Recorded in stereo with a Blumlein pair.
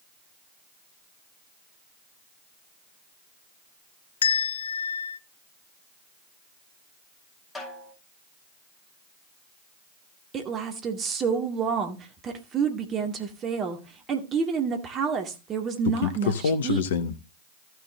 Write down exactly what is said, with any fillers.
It lasted so long that food began to fail, and even in the palace there was not Keep enough the soldiers to eat. in.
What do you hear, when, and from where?
4.2 s a bell: 60° left, 0.5 m
7.5 s a snare drum: 5° left, 5.5 m
10.3 s a woman speaking: 25° right, 2 m
15.8 s a man speaking: 60° left, 1.1 m